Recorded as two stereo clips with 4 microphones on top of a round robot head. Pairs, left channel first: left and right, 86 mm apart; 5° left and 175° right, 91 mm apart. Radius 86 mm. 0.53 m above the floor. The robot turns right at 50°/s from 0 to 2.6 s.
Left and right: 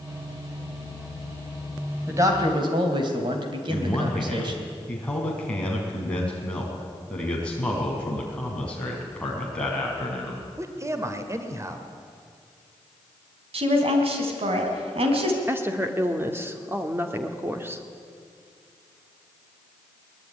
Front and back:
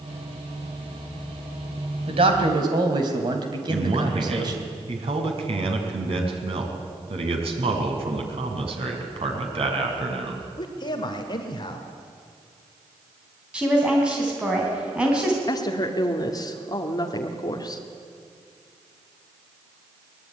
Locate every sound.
2.1 s a man speaking: 155° right, 3 m; by 4.7 s 130° right, 3 m
3.7 s a man speaking: 170° left, 4.5 m
10.6 s a man speaking: 35° right, 2 m
13.5 s a woman speaking: 95° right, 4 m
15.5 s a woman speaking: 35° right, 1.7 m